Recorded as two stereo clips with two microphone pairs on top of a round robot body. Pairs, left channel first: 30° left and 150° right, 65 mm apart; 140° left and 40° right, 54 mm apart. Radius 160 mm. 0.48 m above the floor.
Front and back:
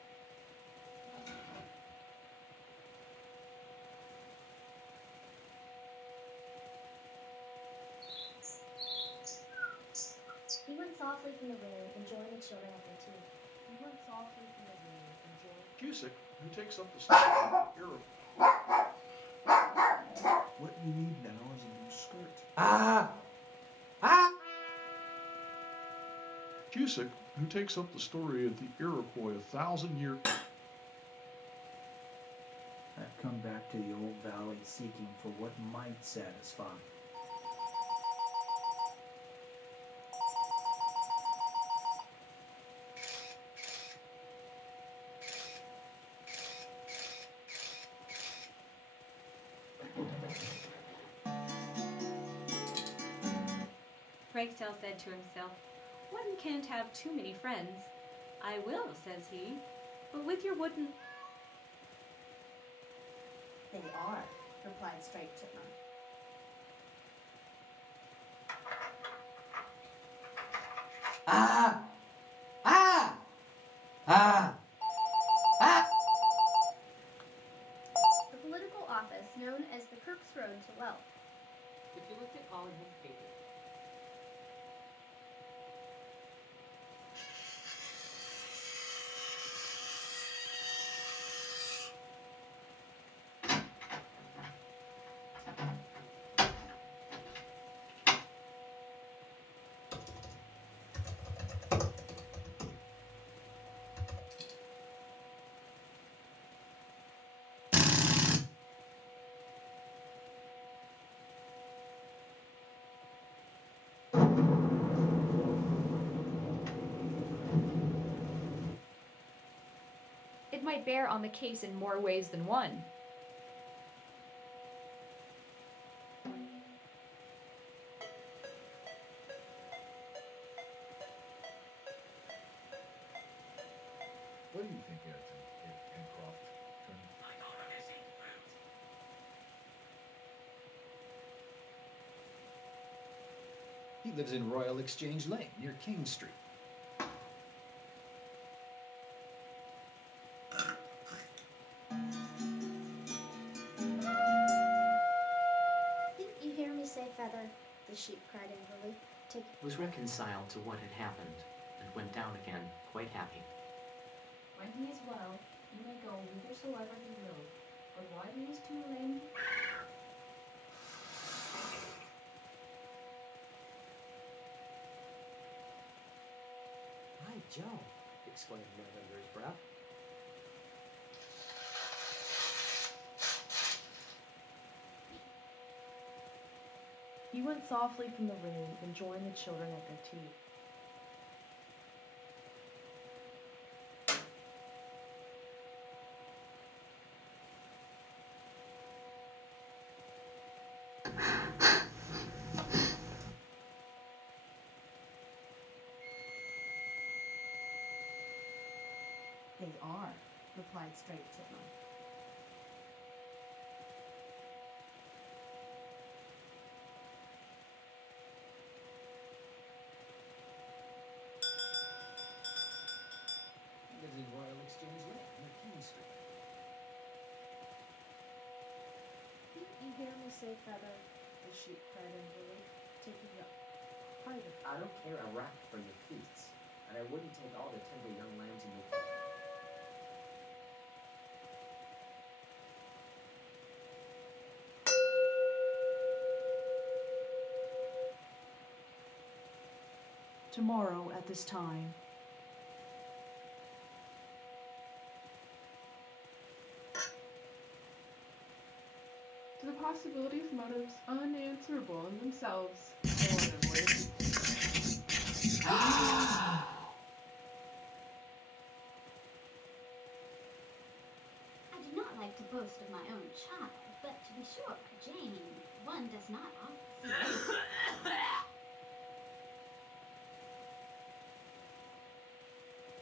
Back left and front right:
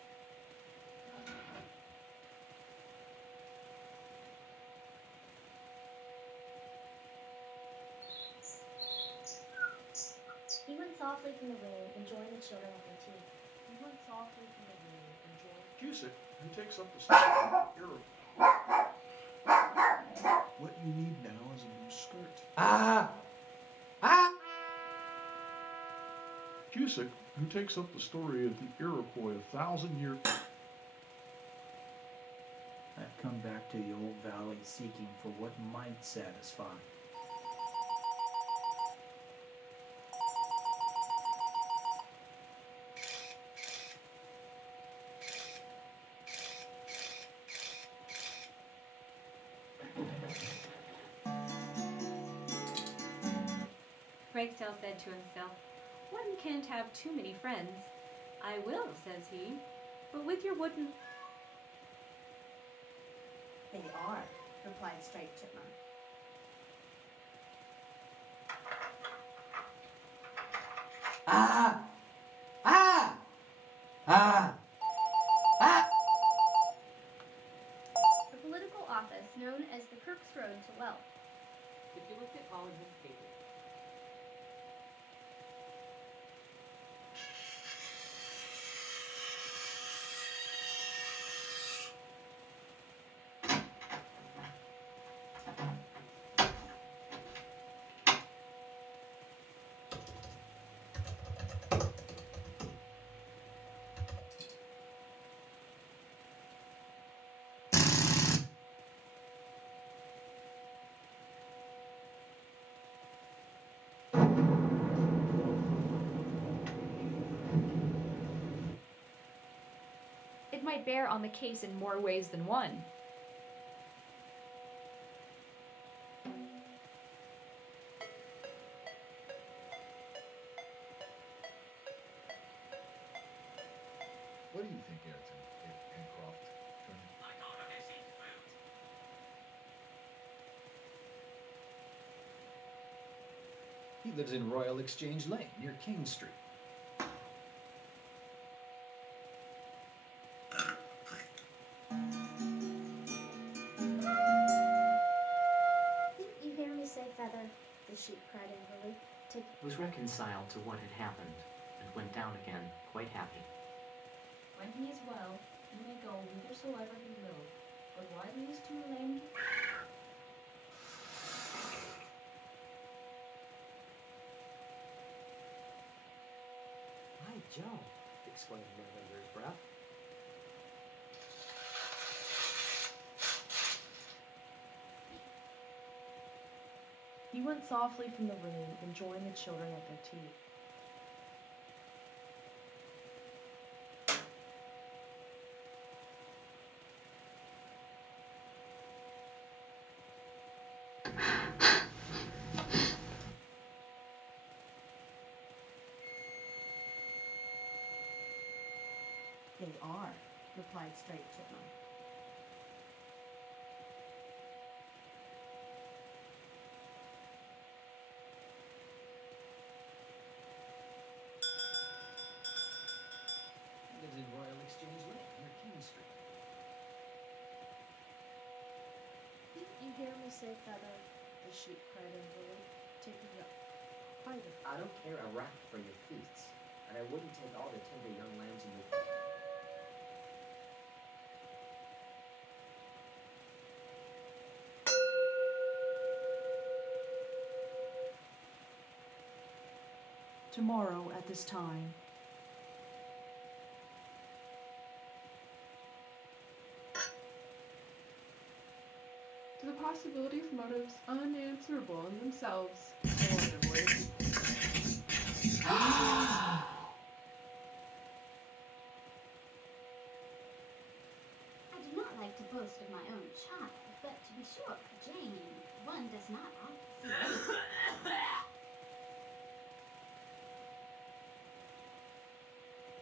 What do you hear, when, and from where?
1.1 s a drawer: 35° left, 1.4 m
8.0 s a bird: 110° left, 1.1 m
10.7 s a woman speaking: 15° left, 1.7 m
13.7 s a woman speaking: 55° left, 1.2 m
15.8 s a man speaking: 95° left, 1.2 m
17.1 s a dog barking: 10° left, 1.6 m
20.6 s a man speaking: 30° left, 0.9 m
22.6 s a scream: 175° right, 0.7 m
24.4 s a trumpet: 25° left, 1.8 m
26.7 s a man speaking: 105° left, 0.8 m
30.2 s cutlery clinking: 25° right, 0.6 m
33.0 s a man speaking: 50° left, 0.9 m
37.1 s a phone ringing: 130° right, 0.6 m
43.0 s a camera shutter: 100° right, 1.2 m
49.8 s a splash: 25° left, 1.2 m
51.2 s a guitar: 155° left, 1.0 m
52.7 s a dropped coin: 70° left, 0.8 m
54.3 s a woman speaking: 35° right, 1.1 m
61.0 s a cat meowing: 130° left, 0.8 m
63.7 s a woman speaking: 60° left, 1.7 m
68.5 s keys jangling: 10° right, 1.3 m
71.3 s a scream: 40° right, 1.4 m
74.8 s a phone ringing: 80° left, 0.6 m
78.3 s a woman speaking: straight ahead, 1.0 m
82.0 s a man speaking: 35° right, 1.5 m
87.1 s cutlery clinking: 50° left, 1.6 m
93.4 s a door slam: 25° right, 1.3 m
99.9 s typing on a keyboard: 20° left, 1.9 m
104.3 s a dropped coin: 115° left, 1.1 m
107.7 s a drill: 145° left, 1.0 m
114.1 s a door slam: 25° left, 1.2 m
120.5 s a woman speaking: 160° left, 0.7 m
126.2 s a snare drum: 70° left, 0.5 m
128.0 s a ringtone: 100° right, 1.0 m
134.5 s a man speaking: 155° right, 0.7 m
137.2 s whispering: 30° left, 1.9 m
144.0 s a man speaking: 85° left, 1.0 m
147.0 s a thud: 15° right, 0.7 m
150.5 s chewing: 140° right, 0.5 m
151.9 s a guitar: 65° right, 0.9 m
154.0 s a trumpet: 40° right, 0.7 m
156.2 s a woman speaking: 125° left, 1.0 m
159.6 s a man speaking: 100° left, 1.3 m
164.6 s a woman speaking: 55° left, 2 m
169.3 s a bird: 5° right, 1.4 m
170.7 s a whoosh: 55° left, 1.4 m
177.2 s a man speaking: 165° left, 0.7 m
181.1 s tearing paper: straight ahead, 1.6 m
185.1 s whispering: 25° left, 1.7 m
187.3 s a woman speaking: 75° left, 0.8 m
194.1 s a clap: 15° right, 1.4 m
201.1 s breathing: 150° right, 0.5 m
206.0 s a flute: 70° left, 0.9 m
209.6 s a woman speaking: 155° right, 1.0 m
221.4 s a bell: 90° left, 0.7 m
223.9 s a man speaking: 30° left, 1.7 m
229.6 s a woman speaking: 25° left, 1.0 m
234.6 s a man speaking: 60° left, 1.8 m
238.9 s a piano: 30° right, 1.0 m
244.9 s a bell: 90° left, 1.0 m
250.5 s a woman speaking: 75° left, 0.7 m
256.9 s a clink: 65° left, 1.2 m
259.6 s a woman speaking: 55° left, 1.4 m
263.0 s writing: 105° left, 0.9 m
265.6 s a gasp: 60° left, 1.7 m
271.7 s a woman speaking: 140° left, 1.4 m
277.0 s a cough: 100° left, 1.2 m